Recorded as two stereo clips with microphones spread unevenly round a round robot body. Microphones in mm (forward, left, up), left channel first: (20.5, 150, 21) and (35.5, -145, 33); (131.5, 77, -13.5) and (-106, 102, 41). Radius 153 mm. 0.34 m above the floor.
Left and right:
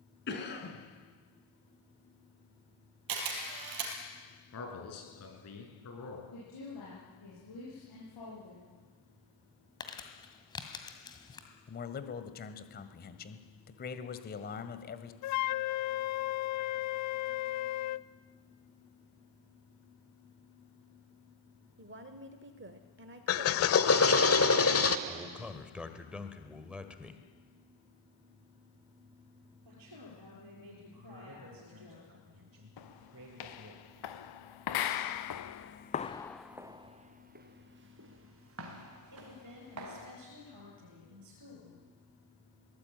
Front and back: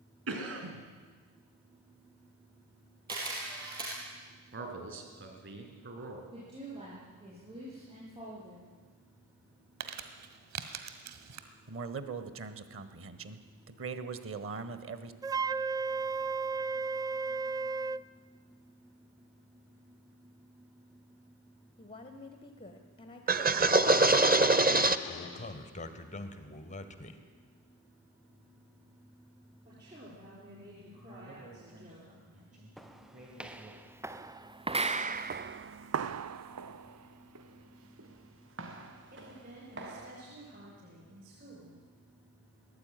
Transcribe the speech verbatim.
Marvels of the Aurora. The dewlap is loose and folded. The more liberal the terms of comprehension, the greater was the alarm of every... He wanted me to be good, and I could... O'Connor's Doctor Duncan won't let me.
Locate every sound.
0.3 s a cough: 150° left, 4.5 m
3.1 s a camera shutter: 110° right, 3.5 m
4.5 s a man speaking: 135° left, 5.5 m
6.3 s a woman speaking: 105° left, 9 m
9.8 s crumpling: 170° left, 1.9 m
11.7 s a man speaking: 145° left, 1.6 m
15.2 s a flute: 90° left, 0.6 m
21.8 s a woman speaking: 50° right, 1.2 m
23.3 s a drill: 115° left, 0.8 m
25.1 s a man speaking: straight ahead, 1.8 m
29.6 s a woman speaking: 115° right, 6.5 m
31.0 s a man speaking: 115° right, 2.5 m
32.8 s footsteps: 85° left, 3 m; by 40.1 s 130° right, 4.5 m
39.1 s a woman speaking: 120° right, 8 m